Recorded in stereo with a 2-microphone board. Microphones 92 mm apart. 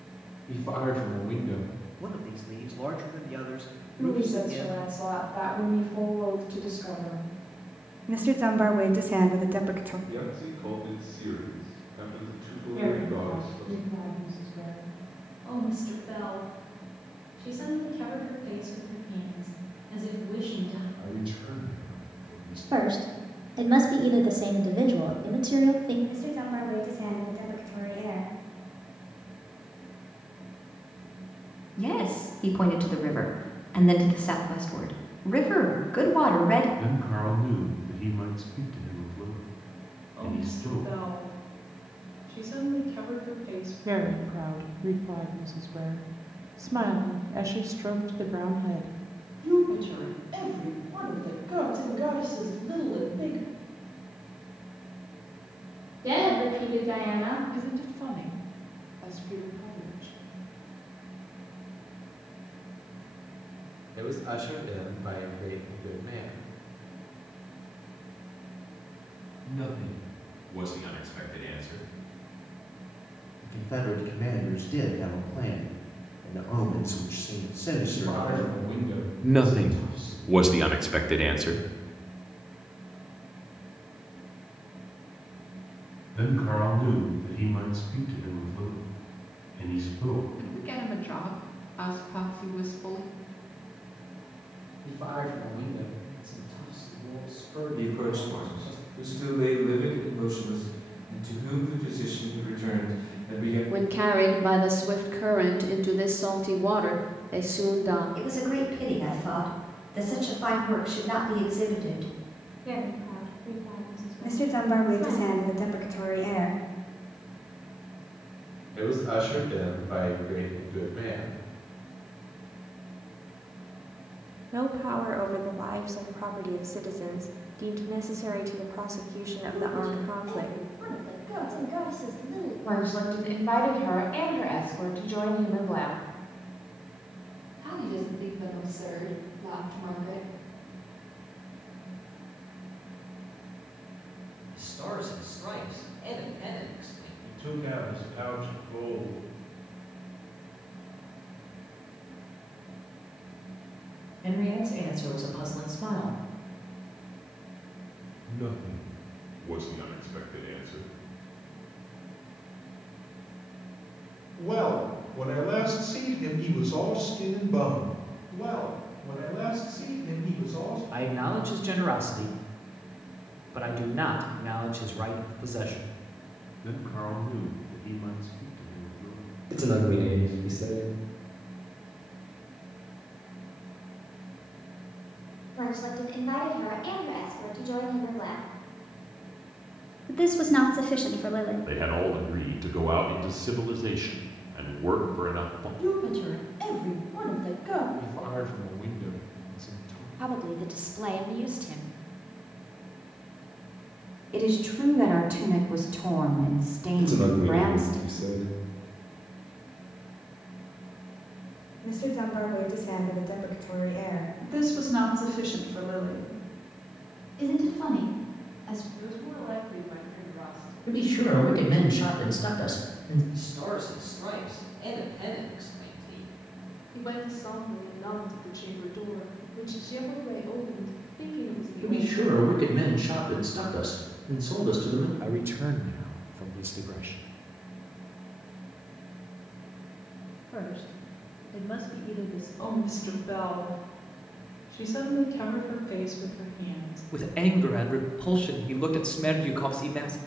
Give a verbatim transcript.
He fired from a window. One of these leaves, larger than the others, Truly, said Sir Lancelot, that were me full loath to discover. Mister Dunbar waved his hand with a deprecatory. Yahtzee called it Ceres, after the tutelary goddess of... replied Missus Bennet. Oh, Mister Bell. She suddenly covered her face with her hands, as if wishing to... I return. First, it must be either the same individual, immaterial thing... Mister Dunbar waved his hand with a deprecatory air. Yes, he pointed to the river, and then to the southwestward. River, good water, red... Then Carl knew that he might speak to him of Lily. Oh, and he spoke. Bell. She suddenly covered her face. Very proud, replied Missus Ware, smiling as she stroked the brown head. You return every one of the gods and goddesses, little and big. Dead, repeated Diana. Isn't it funny? As Peter Pavlovich. It was ushered in by a great and good man. Nothing, was the unexpected answer. The Confederate commanders did have a plan, and the omens which seemed sinister. Fired from a window. Nothing, was the unexpected answer. Then Carl knew that he might speak to him of Lily, and he spoke. Did we get him a job? asked Patsy wistfully. He fired from a window, and some tufts of wool spurred. He approached one, who still lay livid and motionless, and to whom the physician had returned and began. When carried by the swift current into this salty water, they soon died. It was a great pity, I thought, that such a fine work should not be exhibited. Very proud, replied Mister Dunbar waved his hand with a deprecatory air. It was ushered in by a great and good man. No power over the lives and property of citizens deemed necessary to the prosecution of the armed conflict. One of the gods and goddesses, Lily. Marchland invited her and her escort to join him in Blount. How he doesn't think them absurd, laughed Margaret. Stars and stripes, and an pennant, exclaimed. He took out his pouch of gold. Henriette's answer was a puzzling smile. Nothing, was the unexpected answer. Well, when I last seen him, he was all skin and bone. Well, when I last seen him, he was all... I acknowledge his generosity, but I do not acknowledge his right of possession. Then Carl knew that he might speak to him of Lily. It's an ugly age, he said. Marchland invited her and her escort to join him in Blount. But this was not sufficient for Lily. They had all agreed to go out into civilization and work for enough fun. Jupiter, every one of the gods. He fired from a window. Probably the display amused him. It is true that our tunic was torn and stained with bramston. Mister Dunbar waved his hand with a deprecatory air. This was not sufficient for Lily. Isn't it funny? As it was more likely by Craig Ross. Pretty sure wicked men shot and stuck us. And stars and stripes, and a pennant, exclaimed he. He went softly and knocked at the chamber door, which Gervais opened, thinking it was the Pretty sure wicked men shot and stuck us, and sold us to the moon. I return now from this digression. First, it must be either this... Oh, Mister Bell. She suddenly covered her face with her hands. With anger and repulsion, he looked at Smerdyukov's immense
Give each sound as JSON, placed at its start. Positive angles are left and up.
{"t": 0.5, "sound": "a man speaking", "side_deg": 15, "distance_m": 1.2}
{"t": 2.0, "sound": "a man speaking", "side_deg": -15, "distance_m": 0.7}
{"t": 4.0, "sound": "a woman speaking", "side_deg": -15, "distance_m": 3.5}
{"t": 8.1, "sound": "a woman speaking", "side_deg": -20, "distance_m": 0.6}
{"t": 10.1, "sound": "a man speaking", "side_deg": -60, "distance_m": 1.2}
{"t": 12.7, "sound": "a woman speaking", "side_deg": -20, "distance_m": 3.0}
{"t": 15.4, "sound": "a woman speaking", "side_deg": -10, "distance_m": 2.5}
{"t": 21.0, "sound": "a man speaking", "side_deg": -65, "distance_m": 2.5}
{"t": 22.7, "sound": "a woman speaking", "side_deg": -50, "distance_m": 1.0}
{"t": 26.1, "sound": "a woman speaking", "side_deg": -45, "distance_m": 2.5}
{"t": 31.8, "sound": "a woman speaking", "side_deg": 15, "distance_m": 1.0}
{"t": 36.8, "sound": "a man speaking", "side_deg": 0, "distance_m": 0.9}
{"t": 40.2, "sound": "a woman speaking", "side_deg": -30, "distance_m": 2.5}
{"t": 43.9, "sound": "a woman speaking", "side_deg": -35, "distance_m": 0.7}
{"t": 49.4, "sound": "a woman speaking", "side_deg": -65, "distance_m": 2.5}
{"t": 56.0, "sound": "a woman speaking", "side_deg": -40, "distance_m": 2.0}
{"t": 57.5, "sound": "a woman speaking", "side_deg": -30, "distance_m": 1.1}
{"t": 64.0, "sound": "a man speaking", "side_deg": -45, "distance_m": 1.4}
{"t": 69.5, "sound": "a man speaking", "side_deg": 0, "distance_m": 3.5}
{"t": 73.4, "sound": "a man speaking", "side_deg": 30, "distance_m": 1.3}
{"t": 77.9, "sound": "a man speaking", "side_deg": -75, "distance_m": 2.5}
{"t": 79.2, "sound": "a man speaking", "side_deg": -5, "distance_m": 0.7}
{"t": 86.2, "sound": "a man speaking", "side_deg": 5, "distance_m": 3.5}
{"t": 90.4, "sound": "a woman speaking", "side_deg": 20, "distance_m": 1.0}
{"t": 94.8, "sound": "a man speaking", "side_deg": -65, "distance_m": 2.5}
{"t": 97.8, "sound": "a man speaking", "side_deg": -50, "distance_m": 3.0}
{"t": 103.7, "sound": "a woman speaking", "side_deg": -25, "distance_m": 0.7}
{"t": 108.2, "sound": "a woman speaking", "side_deg": -5, "distance_m": 3.0}
{"t": 112.7, "sound": "a woman speaking", "side_deg": -5, "distance_m": 2.5}
{"t": 114.2, "sound": "a woman speaking", "side_deg": 35, "distance_m": 1.3}
{"t": 118.7, "sound": "a man speaking", "side_deg": -5, "distance_m": 2.5}
{"t": 124.5, "sound": "a woman speaking", "side_deg": -35, "distance_m": 0.7}
{"t": 129.5, "sound": "a woman speaking", "side_deg": -35, "distance_m": 2.5}
{"t": 132.6, "sound": "a woman speaking", "side_deg": 20, "distance_m": 1.5}
{"t": 137.6, "sound": "a woman speaking", "side_deg": -50, "distance_m": 3.5}
{"t": 144.5, "sound": "a man speaking", "side_deg": -20, "distance_m": 3.0}
{"t": 147.2, "sound": "a man speaking", "side_deg": -75, "distance_m": 2.5}
{"t": 154.2, "sound": "a woman speaking", "side_deg": -10, "distance_m": 2.5}
{"t": 158.3, "sound": "a man speaking", "side_deg": -30, "distance_m": 1.7}
{"t": 164.4, "sound": "a man speaking", "side_deg": 5, "distance_m": 2.5}
{"t": 168.3, "sound": "a man speaking", "side_deg": -10, "distance_m": 2.5}
{"t": 170.9, "sound": "a man speaking", "side_deg": -30, "distance_m": 1.1}
{"t": 176.6, "sound": "a man speaking", "side_deg": 30, "distance_m": 0.8}
{"t": 179.5, "sound": "a man speaking", "side_deg": -45, "distance_m": 1.7}
{"t": 185.6, "sound": "a woman speaking", "side_deg": 60, "distance_m": 1.9}
{"t": 190.1, "sound": "a woman speaking", "side_deg": 10, "distance_m": 0.8}
{"t": 191.7, "sound": "a man speaking", "side_deg": -45, "distance_m": 0.8}
{"t": 195.8, "sound": "a woman speaking", "side_deg": 10, "distance_m": 1.5}
{"t": 198.0, "sound": "a man speaking", "side_deg": 10, "distance_m": 1.0}
{"t": 200.2, "sound": "a woman speaking", "side_deg": -15, "distance_m": 1.0}
{"t": 204.3, "sound": "a woman speaking", "side_deg": -20, "distance_m": 1.4}
{"t": 207.0, "sound": "a man speaking", "side_deg": -70, "distance_m": 1.7}
{"t": 211.8, "sound": "a woman speaking", "side_deg": 60, "distance_m": 1.8}
{"t": 214.4, "sound": "a woman speaking", "side_deg": -45, "distance_m": 1.5}
{"t": 217.4, "sound": "a woman speaking", "side_deg": 5, "distance_m": 3.5}
{"t": 219.0, "sound": "a woman speaking", "side_deg": -50, "distance_m": 3.0}
{"t": 220.9, "sound": "a man speaking", "side_deg": 50, "distance_m": 1.9}
{"t": 223.3, "sound": "a man speaking", "side_deg": -50, "distance_m": 3.5}
{"t": 226.9, "sound": "a woman speaking", "side_deg": 45, "distance_m": 1.7}
{"t": 231.8, "sound": "a man speaking", "side_deg": -55, "distance_m": 1.1}
{"t": 235.2, "sound": "a man speaking", "side_deg": -25, "distance_m": 0.7}
{"t": 240.5, "sound": "a woman speaking", "side_deg": 20, "distance_m": 0.8}
{"t": 242.6, "sound": "a woman speaking", "side_deg": 40, "distance_m": 1.8}
{"t": 247.1, "sound": "a man speaking", "side_deg": 10, "distance_m": 0.8}